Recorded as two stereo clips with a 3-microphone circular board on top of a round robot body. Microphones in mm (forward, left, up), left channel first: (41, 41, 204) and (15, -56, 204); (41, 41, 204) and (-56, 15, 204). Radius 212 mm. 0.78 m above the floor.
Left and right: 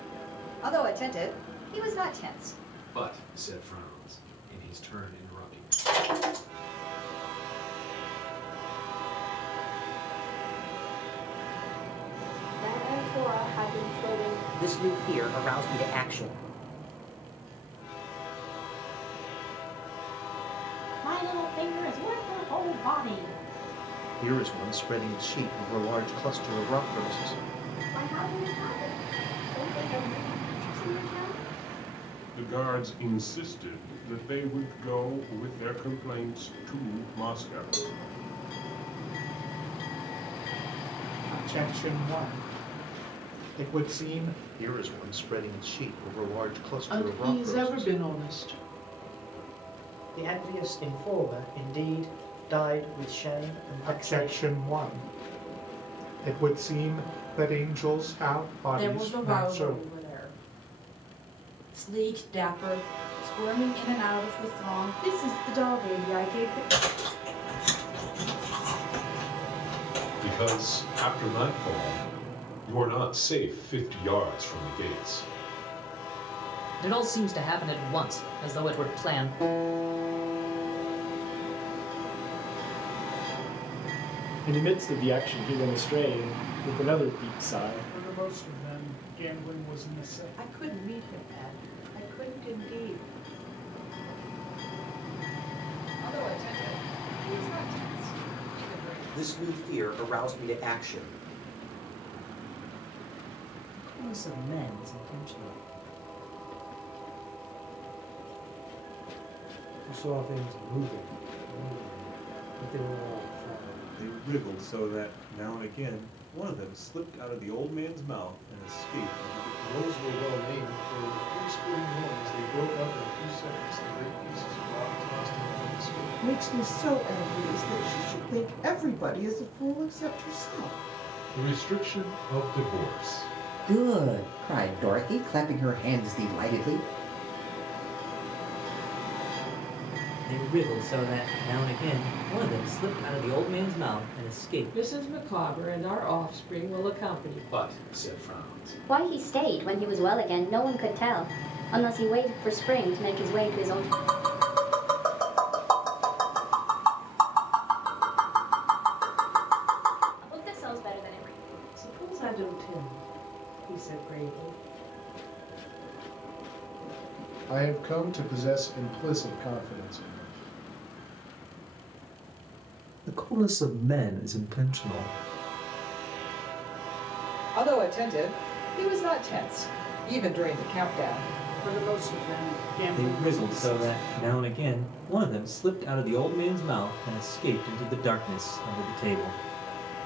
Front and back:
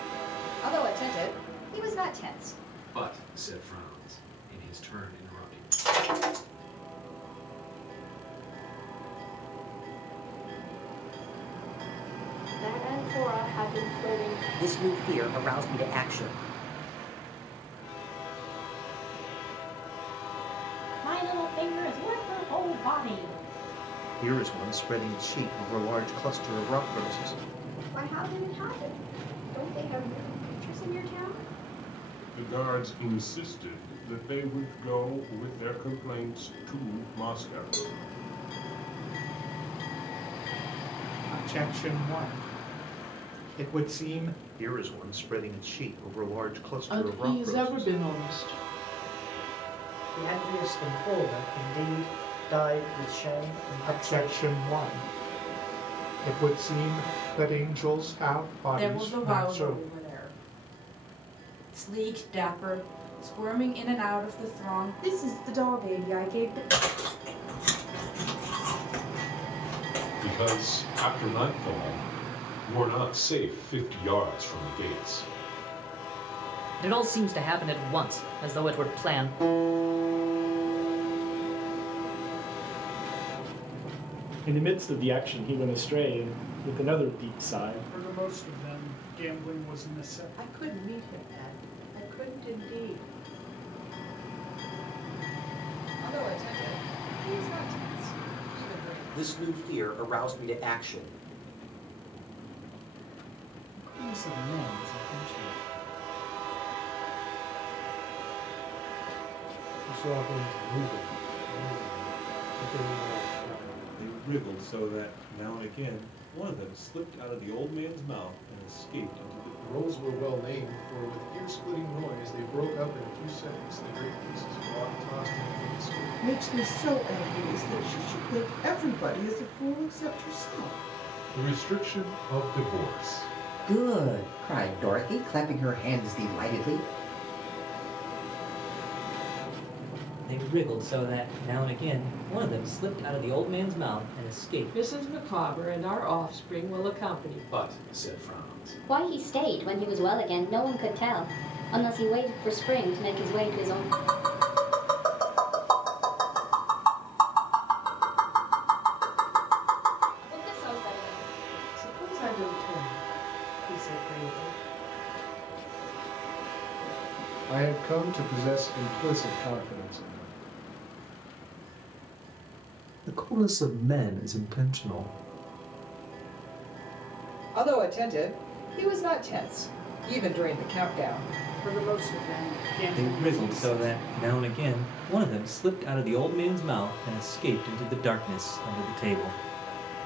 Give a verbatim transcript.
Although attentive, he was not tense. But, said Franz, in his turn interrupting. That amphora had been floating. This new fear aroused me to action. My little finger is worth her whole body. Here is one spreading its sheet over a large cluster of rock crevasses. Why, how did it happen? Don't they have moving pictures in your town? The guards insisted that they would go with their complaints to Moscow. Objection one. It would seem here is one spreading its sheet over a large cluster and of rock crevasses. He's ever been honest. The envious informer, indeed, died with shame and Objection one. It would seem that angels have bodies. There was a Varla so. over there. Sleek, dapper, squirming in and out of the throng. This is the doll baby I gave the... Because after nightfall, you are not safe fifty yards from the gates. It all seems to happen at once, as though it were planned. In the midst of the action, he went astray, and with another deep sigh. For the most of them, gambling was a necessity. I couldn't meet him, Ed. I couldn't indeed. Although attentive, he was not tense, even during... This new fear aroused me to action. The coolness of men is intentional. You saw things moving, moving, but they were all far away. They wriggled so that, now and again, one of them slipped out of the old man's mouth and escaped into the... The rolls were well named, for with ear-splitting noise, they broke up in a few seconds. The great pieces of rock tossed in from the slope. Makes me so envious that she should think everybody is a fool except herself. The restriction of divorce. Good, cried Dorothy, clapping her hands delightedly. They wriggled so that, now and again, one of them slipped out of the old man's mouth and escaped. Missus Micawber and our offspring will accompany. But, said Franz. Why he stayed when he was well again, no one could tell, unless he waited for spring to make his way to his own... A book that sounds better than... Suppose I don't tell you, he said gravely. I have come to possess implicit confidence in him. The coolness of men is intentional. Although attentive, he was not tense, even during the countdown. For the most of them, they wriggled so that, now and again, one of them slipped out of the old man's mouth and escaped into the darkness under the table.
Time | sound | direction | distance
0.6 | a woman speaking | 25° left | 1.1 m
2.9 | a man speaking | 105° left | 1.6 m
5.7 | breaking glass | 115° left | 1.2 m
12.6 | a woman speaking | 60° right | 0.9 m
14.6 | a man speaking | 140° left | 0.6 m
21.0 | a woman speaking | 25° left | 1.6 m
24.2 | a man speaking | 55° left | 0.6 m
27.9 | a woman speaking | 175° left | 1.4 m
32.4 | a man speaking | 40° left | 0.8 m
37.7 | a cowbell | 45° right | 0.8 m
41.3 | a man speaking | 70° right | 0.8 m
44.6 | a man speaking | 100° right | 0.7 m
46.9 | a woman speaking | 160° left | 1.0 m
50.2 | a man speaking | 55° left | 1.3 m
53.9 | a man speaking | 160° right | 0.9 m
58.8 | a woman speaking | 110° left | 1.7 m
65.0 | a woman speaking | 150° left | 1.0 m
66.7 | chewing | 85° left | 1.0 m
70.2 | a man speaking | 35° left | 1.1 m
76.8 | a man speaking | 125° left | 0.6 m
79.4 | a guitar | 140° left | 0.8 m
84.5 | a man speaking | 135° left | 1.0 m
87.9 | a man speaking | 105° left | 1.1 m
90.4 | a woman speaking | 175° right | 1.2 m
96.0 | a woman speaking | 150° left | 1.3 m
99.1 | a man speaking | 35° left | 1.1 m
103.8 | a man speaking | 30° left | 1.2 m
109.9 | a man speaking | 120° right | 0.8 m
114.0 | a man speaking | 20° left | 0.7 m
119.6 | a man speaking | 55° left | 1.3 m
126.2 | a woman speaking | 25° left | 1.4 m
131.3 | a man speaking | 80° left | 0.9 m
133.7 | a man speaking | 60° right | 0.6 m
140.3 | a man speaking | 165° right | 0.9 m
144.7 | a woman speaking | 110° left | 1.4 m
147.5 | a man speaking | 45° left | 1.0 m
148.9 | a woman speaking | 10° left | 0.9 m
153.9 | tapping | 40° left | 1.3 m
160.2 | a woman speaking | 15° left | 1.1 m
161.8 | a woman speaking | 95° left | 0.9 m
167.5 | a man speaking | 125° left | 0.9 m
173.1 | a man speaking | 145° right | 0.8 m
177.5 | a woman speaking | 175° right | 1.0 m
181.6 | a man speaking | 50° right | 0.9 m
183.0 | a man speaking | 110° left | 0.7 m